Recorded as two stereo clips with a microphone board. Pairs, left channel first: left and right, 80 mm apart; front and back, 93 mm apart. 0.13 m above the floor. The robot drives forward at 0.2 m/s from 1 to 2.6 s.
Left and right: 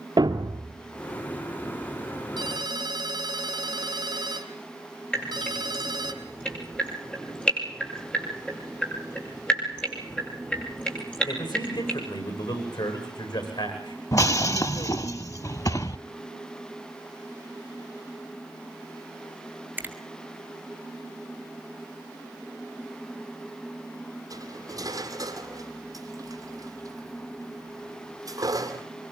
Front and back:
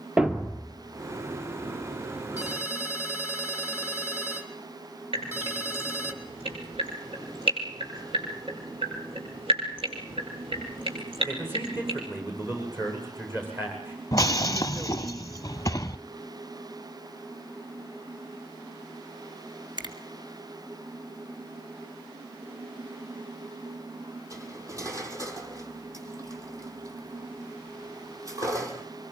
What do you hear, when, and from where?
0.2 s a thud: 100° right, 1.5 m
2.4 s a ringtone: 110° right, 2.5 m; by 6.1 s 115° right, 2.5 m
5.1 s dripping: 165° left, 8.5 m
11.2 s a man speaking: 110° left, 10 m
14.1 s breaking glass: 50° left, 0.7 m
19.8 s a finger snap: 155° right, 2 m
24.3 s cutlery clinking: 130° right, 2.5 m